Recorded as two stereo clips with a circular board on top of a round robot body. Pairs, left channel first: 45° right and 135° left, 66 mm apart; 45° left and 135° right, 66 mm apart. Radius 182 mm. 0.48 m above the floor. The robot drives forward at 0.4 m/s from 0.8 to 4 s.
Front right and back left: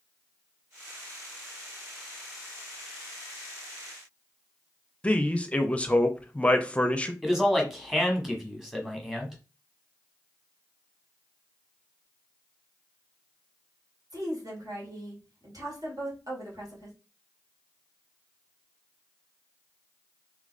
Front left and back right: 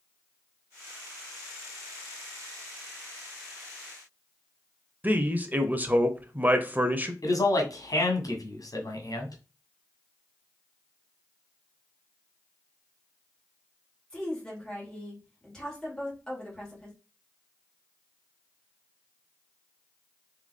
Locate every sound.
5.0 s a man speaking: 100° right, 0.8 m
7.2 s a man speaking: 50° left, 1.7 m
14.1 s a woman speaking: 125° left, 2.5 m